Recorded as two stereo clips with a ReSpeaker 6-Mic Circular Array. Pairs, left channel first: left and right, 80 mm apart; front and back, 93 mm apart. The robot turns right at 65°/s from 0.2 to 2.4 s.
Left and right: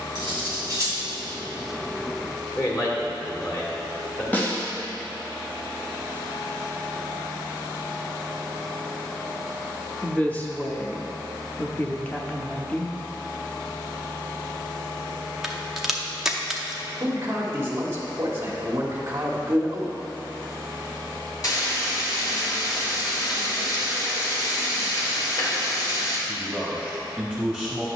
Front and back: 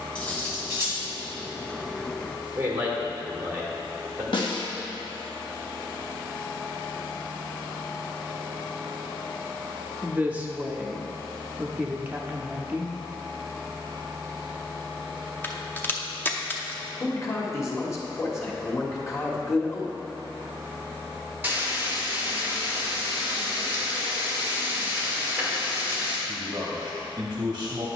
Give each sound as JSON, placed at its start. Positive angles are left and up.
{"t": 0.1, "sound": "cutlery clinking", "azimuth_deg": -80, "distance_m": 2.5}
{"t": 2.6, "sound": "a man speaking", "azimuth_deg": 120, "distance_m": 1.9}
{"t": 4.3, "sound": "a snare drum", "azimuth_deg": 20, "distance_m": 1.3}
{"t": 10.0, "sound": "a woman speaking", "azimuth_deg": 135, "distance_m": 0.7}
{"t": 15.4, "sound": "a crack", "azimuth_deg": -15, "distance_m": 0.7}
{"t": 17.0, "sound": "a man speaking", "azimuth_deg": -40, "distance_m": 1.5}
{"t": 21.4, "sound": "frying", "azimuth_deg": 115, "distance_m": 1.6}
{"t": 26.3, "sound": "a man speaking", "azimuth_deg": 175, "distance_m": 0.9}